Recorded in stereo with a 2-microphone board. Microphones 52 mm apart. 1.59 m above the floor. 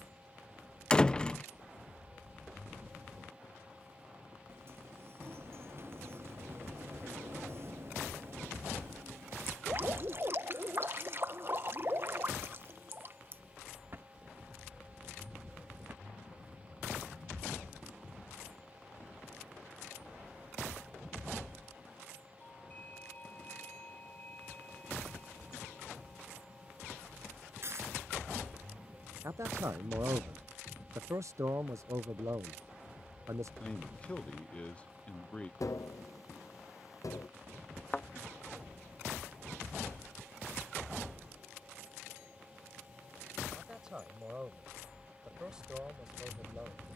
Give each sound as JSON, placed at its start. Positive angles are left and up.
{"t": 0.9, "sound": "a door slam", "side_deg": 15}
{"t": 4.5, "sound": "a sliding door", "side_deg": -45}
{"t": 9.5, "sound": "dripping", "side_deg": -45}
{"t": 13.9, "sound": "a drawer", "side_deg": -40}
{"t": 22.4, "sound": "a doorbell", "side_deg": 30}
{"t": 27.6, "sound": "a dropped coin", "side_deg": -55}
{"t": 29.2, "sound": "a man speaking", "side_deg": -65}
{"t": 33.6, "sound": "a man speaking", "side_deg": 25}
{"t": 35.6, "sound": "tapping", "side_deg": 70}
{"t": 37.9, "sound": "a thud", "side_deg": 30}
{"t": 43.5, "sound": "a man speaking", "side_deg": -15}